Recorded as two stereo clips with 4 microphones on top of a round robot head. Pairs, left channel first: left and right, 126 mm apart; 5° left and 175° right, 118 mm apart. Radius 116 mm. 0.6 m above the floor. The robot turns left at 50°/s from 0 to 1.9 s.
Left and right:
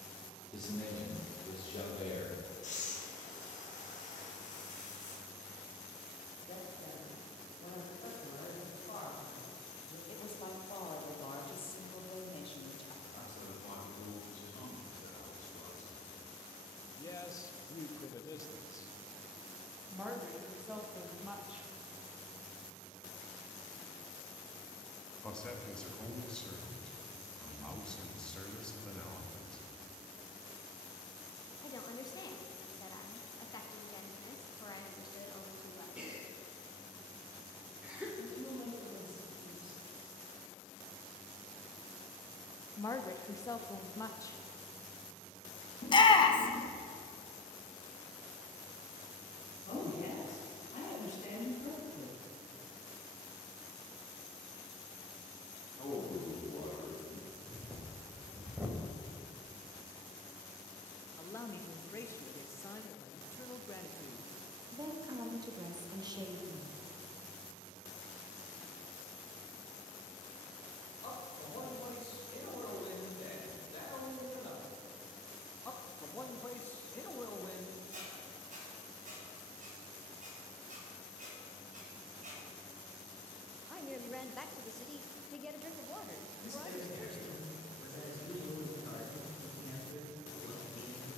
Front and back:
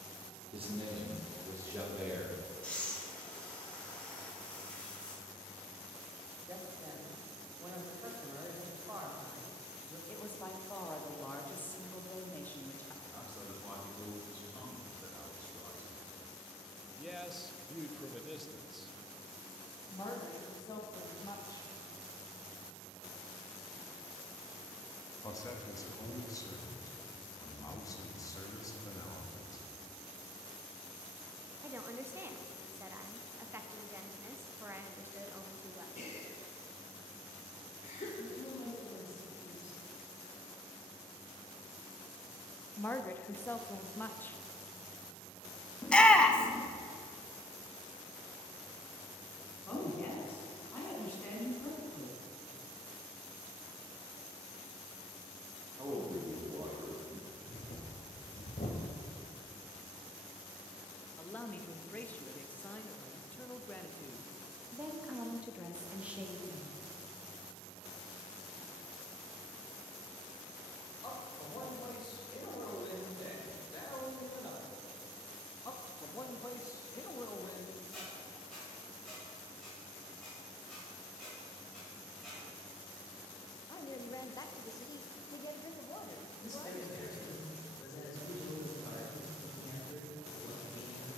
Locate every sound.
0.5 s a man speaking: straight behind, 1.7 m; by 2.4 s 110° left, 1.7 m
2.6 s breathing: 85° left, 1.7 m
6.5 s a man speaking: 120° left, 1.7 m
10.1 s a woman speaking: 75° left, 1.1 m
13.0 s a man speaking: 80° left, 1.5 m
17.0 s a man speaking: 95° left, 0.6 m
19.9 s a woman speaking: 15° right, 1.3 m
25.2 s a man speaking: 15° left, 1.2 m
31.6 s a woman speaking: 125° left, 0.8 m
36.0 s a gasp: 10° right, 1.6 m
38.2 s a woman speaking: 55° right, 1.6 m
42.8 s a woman speaking: 60° left, 0.7 m
45.8 s a shout: 80° left, 1.0 m
49.7 s a woman speaking: 75° left, 3 m
55.8 s a man speaking: 135° left, 1.2 m
57.3 s breathing: 15° right, 1.0 m
61.2 s a man speaking: 60° left, 0.7 m
64.7 s a woman speaking: 105° right, 1.0 m
71.0 s a man speaking: 50° left, 2.5 m
75.7 s a man speaking: 30° left, 0.9 m
77.9 s a squeak: 85° right, 2.5 m
83.7 s a woman speaking: 5° left, 0.8 m
86.4 s a man speaking: 65° left, 3 m